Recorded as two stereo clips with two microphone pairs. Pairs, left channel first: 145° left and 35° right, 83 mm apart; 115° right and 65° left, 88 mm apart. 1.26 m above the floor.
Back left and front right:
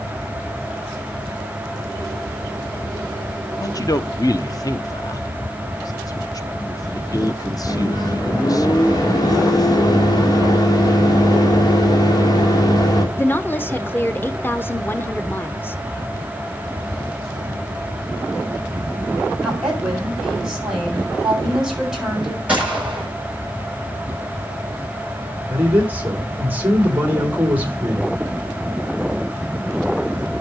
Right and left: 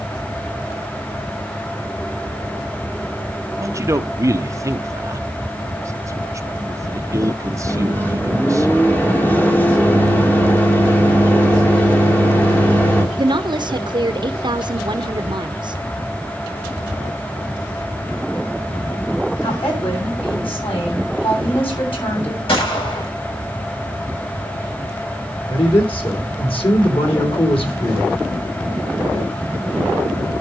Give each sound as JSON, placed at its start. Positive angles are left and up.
{"t": 3.6, "sound": "a man speaking", "azimuth_deg": 115, "distance_m": 0.8}
{"t": 7.7, "sound": "a microwave", "azimuth_deg": 180, "distance_m": 2.5}
{"t": 13.2, "sound": "a woman speaking", "azimuth_deg": 80, "distance_m": 0.8}
{"t": 19.4, "sound": "a woman speaking", "azimuth_deg": -120, "distance_m": 8.0}
{"t": 22.5, "sound": "a gunshot", "azimuth_deg": -110, "distance_m": 7.5}
{"t": 25.5, "sound": "a man speaking", "azimuth_deg": -105, "distance_m": 2.5}